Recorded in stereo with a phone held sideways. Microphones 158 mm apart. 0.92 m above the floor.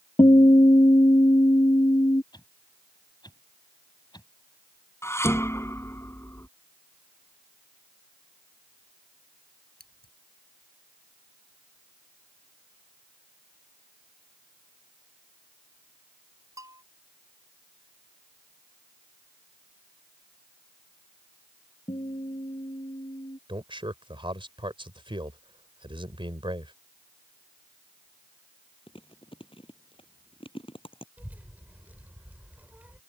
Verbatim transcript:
Don't shirk the hottest parts of the field. That isn't being brave.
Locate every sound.
0.2 s a guitar: 35° left (ahead or behind)
2.3 s a whoosh: 25° left (ahead or behind)
5.0 s dishes clattering: 15° left (ahead or behind)
9.8 s scissors: 70° right (ahead or behind)
16.6 s a bell: 20° right (ahead or behind)
21.9 s a guitar: 40° left (ahead or behind)
23.5 s a man speaking: 30° right (ahead or behind)
28.9 s chewing: 35° left (ahead or behind)
31.2 s a child speaking: 10° right (ahead or behind)